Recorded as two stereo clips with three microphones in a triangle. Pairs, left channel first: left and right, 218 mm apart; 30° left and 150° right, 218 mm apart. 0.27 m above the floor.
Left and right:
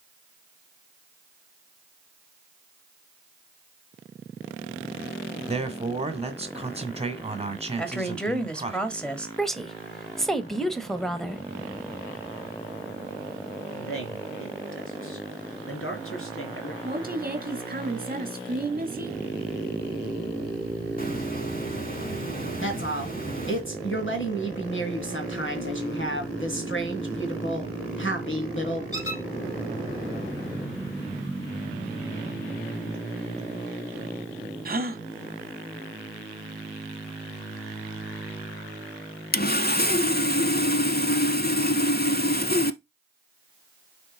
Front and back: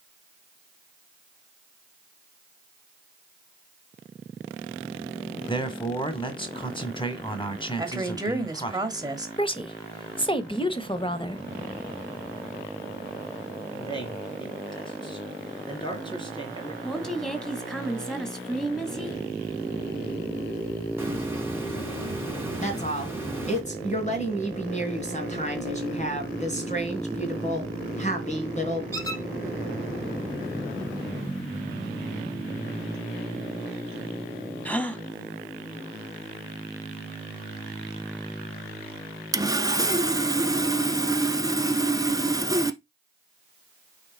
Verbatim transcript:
Therefore, let's concentrate on our chances After enduring this profit. process... Pretty. Say beautiful, rather. Dang. The darts are standard. Won't you Yankees come and set us free, Missy? That's all. It's, you're letting me be near you sometimes as you have this strange, beautiful, happy little...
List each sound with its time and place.
5.5 s a man speaking: 35° right, 1.7 m
7.8 s a woman speaking: 170° left, 1.4 m
9.4 s a woman speaking: 5° left, 1.0 m
13.7 s a man speaking: 100° left, 3 m
16.8 s a woman speaking: 55° right, 1.8 m
21.0 s a hiss: 135° left, 3.5 m
22.6 s a woman speaking: 85° left, 3 m
28.9 s a squeak: 105° left, 3.5 m
34.6 s a gasp: 50° right, 0.8 m
39.3 s sawing: 140° left, 0.7 m